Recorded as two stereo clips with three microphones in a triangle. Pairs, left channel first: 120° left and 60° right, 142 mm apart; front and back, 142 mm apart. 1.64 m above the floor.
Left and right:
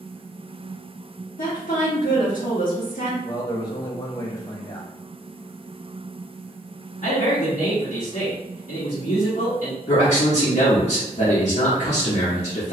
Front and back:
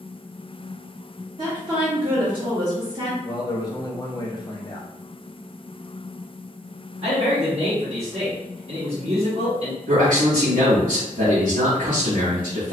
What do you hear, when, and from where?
1.4 s a woman speaking: 125° left, 0.9 m
3.2 s a man speaking: 60° left, 0.7 m
7.0 s a man speaking: 140° left, 1.0 m
9.9 s a man speaking: 160° left, 1.0 m